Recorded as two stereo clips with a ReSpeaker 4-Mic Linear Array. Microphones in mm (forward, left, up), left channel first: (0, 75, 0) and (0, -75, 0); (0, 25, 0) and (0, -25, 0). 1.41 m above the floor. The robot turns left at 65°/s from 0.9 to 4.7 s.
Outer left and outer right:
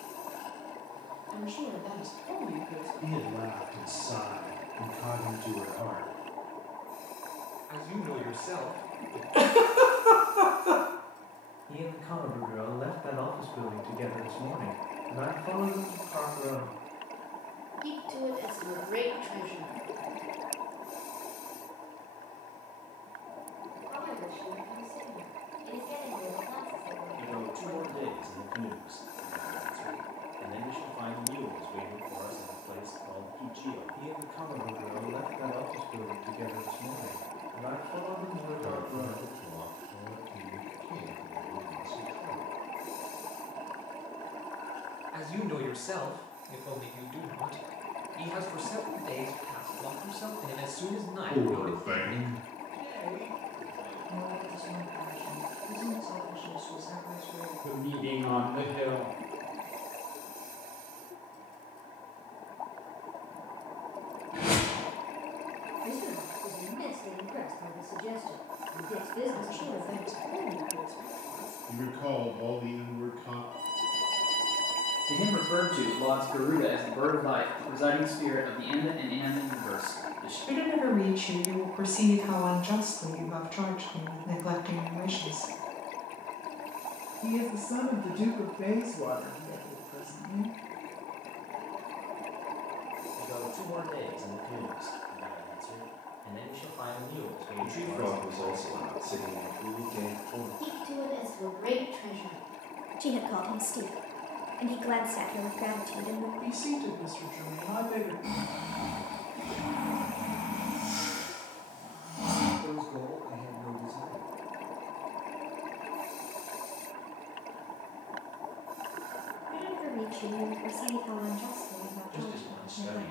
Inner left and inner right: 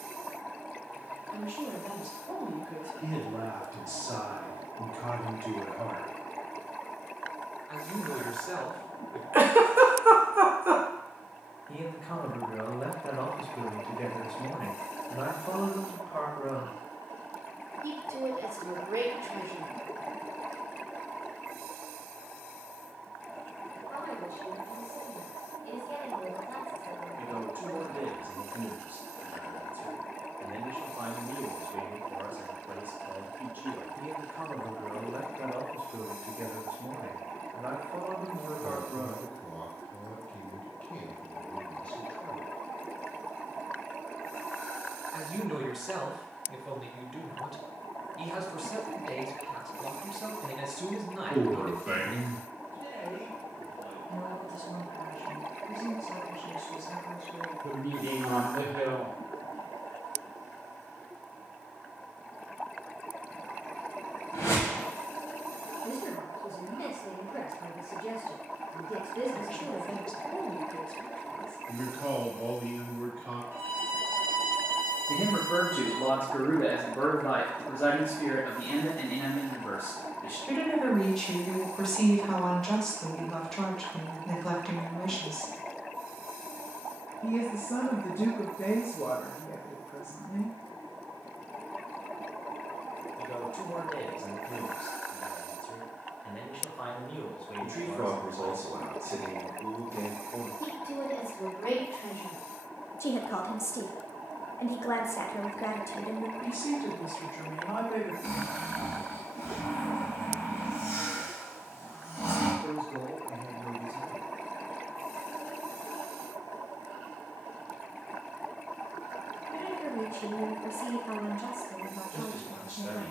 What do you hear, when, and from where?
1.3 s a woman speaking: 110° right, 2 m; by 2.9 s 150° left, 2 m
3.0 s a man speaking: 40° right, 1.2 m; by 6.1 s 150° right, 1.2 m
7.7 s a man speaking: 10° left (ahead or behind), 0.9 m
9.3 s a giggle: 45° right (ahead or behind), 0.5 m
11.7 s a man speaking: 5° left (ahead or behind), 1.1 m
17.8 s a woman speaking: 65° right (ahead or behind), 0.7 m
23.9 s a woman speaking: 55° left (ahead or behind), 1.9 m
27.2 s a man speaking: 40° right (ahead or behind), 0.8 m
34.0 s a man speaking: 40° right (ahead or behind), 0.7 m
38.2 s a man speaking: 25° left (ahead or behind), 0.9 m
45.1 s a man speaking: centre (ahead or behind), 1.0 m
51.3 s a man speaking: 20° right (ahead or behind), 1.3 m
52.7 s a man speaking: 40° left (ahead or behind), 2 m
54.1 s a woman speaking: 5° left (ahead or behind), 1.5 m
57.6 s a woman speaking: 60° right (ahead or behind), 0.8 m
64.3 s a whoosh: 85° left, 1.0 m
65.8 s a woman speaking: 60° left (ahead or behind), 2 m
69.3 s a woman speaking: 20° left (ahead or behind), 0.7 m
71.7 s a man speaking: 35° right (ahead or behind), 1.5 m
73.5 s a violin: 60° right (ahead or behind), 0.7 m
75.1 s a man speaking: 35° left (ahead or behind), 0.6 m
80.5 s a woman speaking: 10° left (ahead or behind), 1.1 m
87.2 s a woman speaking: 55° left (ahead or behind), 0.5 m
93.2 s a man speaking: 25° left (ahead or behind), 0.9 m
97.6 s a man speaking: 60° right (ahead or behind), 1.1 m
100.6 s a woman speaking: 50° left (ahead or behind), 1.3 m
103.0 s a woman speaking: 65° left (ahead or behind), 0.5 m
106.4 s a woman speaking: 50° left (ahead or behind), 1.4 m
108.2 s snoring: 45° left (ahead or behind), 2 m
112.6 s a man speaking: 40° right (ahead or behind), 1.1 m
119.5 s a woman speaking: 50° left (ahead or behind), 0.6 m
122.1 s a man speaking: 50° left (ahead or behind), 1.8 m